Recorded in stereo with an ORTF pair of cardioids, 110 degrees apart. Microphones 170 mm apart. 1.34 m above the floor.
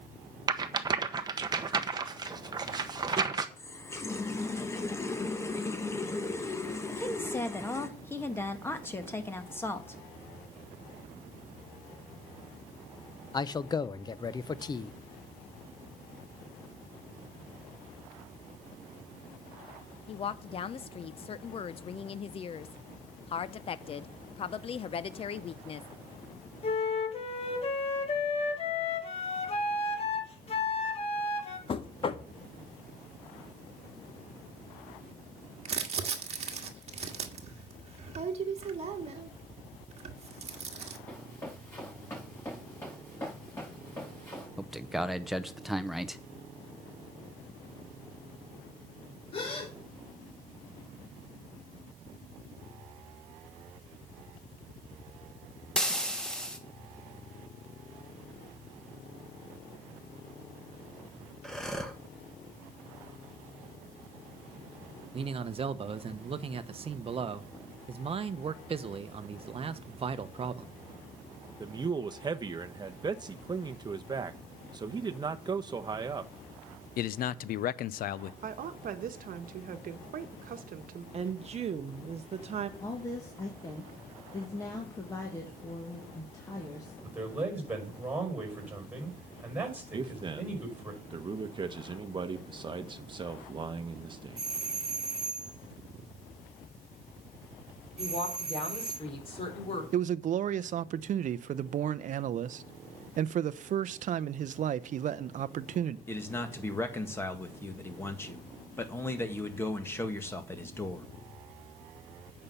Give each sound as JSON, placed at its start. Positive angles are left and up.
{"t": 0.5, "sound": "a rattle", "azimuth_deg": -25, "distance_m": 1.0}
{"t": 3.6, "sound": "a running tap", "azimuth_deg": 15, "distance_m": 0.9}
{"t": 6.9, "sound": "a woman speaking", "azimuth_deg": 15, "distance_m": 1.5}
{"t": 13.3, "sound": "a man speaking", "azimuth_deg": 25, "distance_m": 0.7}
{"t": 20.1, "sound": "a woman speaking", "azimuth_deg": 35, "distance_m": 0.6}
{"t": 26.6, "sound": "a flute", "azimuth_deg": 35, "distance_m": 1.7}
{"t": 31.7, "sound": "knocking", "azimuth_deg": 30, "distance_m": 1.0}
{"t": 35.6, "sound": "crumpling", "azimuth_deg": -40, "distance_m": 1.6}
{"t": 41.1, "sound": "running footsteps", "azimuth_deg": 15, "distance_m": 7.0}
{"t": 44.6, "sound": "a man speaking", "azimuth_deg": 0, "distance_m": 0.7}
{"t": 49.3, "sound": "a gasp", "azimuth_deg": 35, "distance_m": 2.5}
{"t": 55.8, "sound": "frying", "azimuth_deg": 5, "distance_m": 1.6}
{"t": 61.4, "sound": "breathing", "azimuth_deg": 5, "distance_m": 1.5}
{"t": 65.1, "sound": "a man speaking", "azimuth_deg": -35, "distance_m": 0.9}
{"t": 71.6, "sound": "a man speaking", "azimuth_deg": -25, "distance_m": 1.0}
{"t": 77.0, "sound": "a man speaking", "azimuth_deg": 60, "distance_m": 0.6}
{"t": 78.4, "sound": "a woman speaking", "azimuth_deg": -55, "distance_m": 1.3}
{"t": 81.1, "sound": "a woman speaking", "azimuth_deg": -40, "distance_m": 0.9}
{"t": 82.8, "sound": "a woman speaking", "azimuth_deg": 20, "distance_m": 2.0}
{"t": 87.0, "sound": "a man speaking", "azimuth_deg": -10, "distance_m": 5.0}
{"t": 89.9, "sound": "a man speaking", "azimuth_deg": -25, "distance_m": 1.2}
{"t": 94.4, "sound": "a doorbell", "azimuth_deg": -5, "distance_m": 5.5}
{"t": 98.0, "sound": "a woman speaking", "azimuth_deg": 35, "distance_m": 4.5}
{"t": 99.9, "sound": "a man speaking", "azimuth_deg": -50, "distance_m": 0.6}
{"t": 106.1, "sound": "a man speaking", "azimuth_deg": 15, "distance_m": 1.7}